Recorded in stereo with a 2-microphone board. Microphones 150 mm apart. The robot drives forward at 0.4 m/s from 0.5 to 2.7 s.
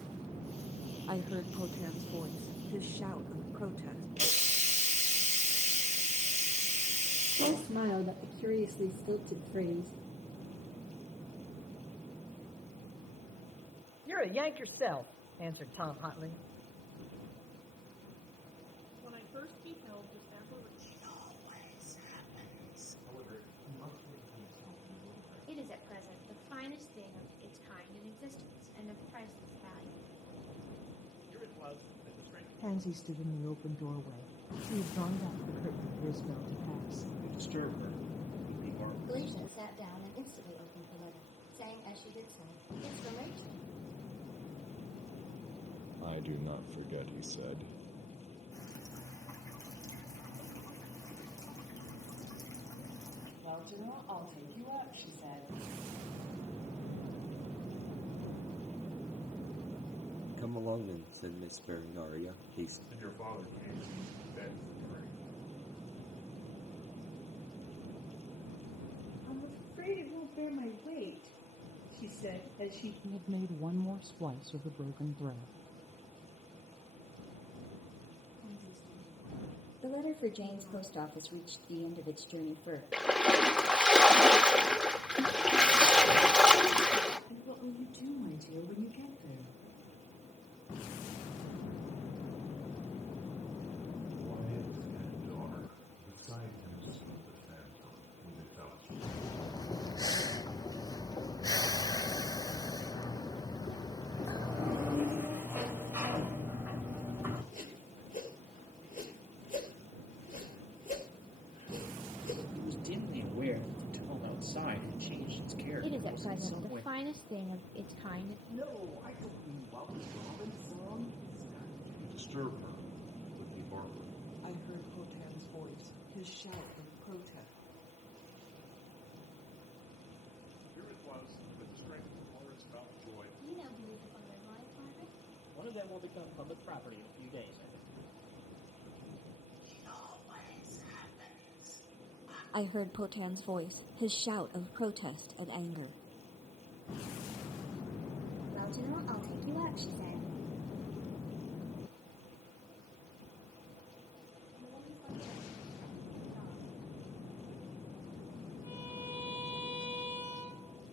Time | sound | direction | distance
1.1 | a woman speaking | 30° right (ahead or behind) | 0.7 m
4.2 | a hiss | 50° right (ahead or behind) | 1.0 m
7.3 | a woman speaking | 65° right (ahead or behind) | 1.2 m
14.1 | a man speaking | 10° right (ahead or behind) | 0.9 m
19.0 | a woman speaking | 35° right (ahead or behind) | 1.2 m
20.8 | whispering | 55° right (ahead or behind) | 1.4 m
23.1 | a man speaking | 20° right (ahead or behind) | 8.5 m
25.5 | a woman speaking | 5° left (ahead or behind) | 4 m
31.3 | a man speaking | 15° left (ahead or behind) | 5 m
32.6 | a woman speaking | 25° left (ahead or behind) | 0.7 m
37.2 | a man speaking | 75° left (ahead or behind) | 3.5 m
39.1 | a woman speaking | 30° left (ahead or behind) | 4.5 m
46.0 | a man speaking | 50° right (ahead or behind) | 0.6 m
48.5 | dripping | 20° left (ahead or behind) | 2 m
53.4 | a woman speaking | 55° right (ahead or behind) | 4 m
60.4 | a man speaking | 45° right (ahead or behind) | 0.9 m
62.9 | a man speaking | 15° left (ahead or behind) | 6 m
69.2 | a woman speaking | 65° left (ahead or behind) | 3 m
73.0 | a woman speaking | 30° right (ahead or behind) | 0.5 m
78.4 | a woman speaking | 10° left (ahead or behind) | 10 m
79.8 | a woman speaking | 35° left (ahead or behind) | 2 m
82.9 | a splash | 5° right (ahead or behind) | 1.0 m
87.3 | a woman speaking | 75° left (ahead or behind) | 3 m
94.2 | a man speaking | 10° right (ahead or behind) | 5 m
99.0 | breathing | 25° left (ahead or behind) | 0.5 m
104.1 | a sliding door | 15° right (ahead or behind) | 3 m
107.5 | a whoosh | 60° left (ahead or behind) | 3.5 m
112.5 | a man speaking | 85° right | 1.9 m
115.8 | a woman speaking | 35° right (ahead or behind) | 0.7 m
118.5 | a man speaking | 20° right (ahead or behind) | 3 m
122.0 | a man speaking | 45° right (ahead or behind) | 3 m
124.4 | a woman speaking | 40° left (ahead or behind) | 4 m
126.5 | a gunshot | 65° right (ahead or behind) | 2.5 m
130.8 | a man speaking | 30° left (ahead or behind) | 3 m
133.4 | a woman speaking | 5° right (ahead or behind) | 9 m
135.5 | a man speaking | 35° left (ahead or behind) | 1.9 m
139.6 | whispering | 5° right (ahead or behind) | 8 m
142.5 | a woman speaking | 35° right (ahead or behind) | 0.6 m
148.5 | a woman speaking | 90° right | 2.5 m
154.6 | a woman speaking | 10° left (ahead or behind) | 3.5 m
158.6 | a violin | 15° right (ahead or behind) | 9.5 m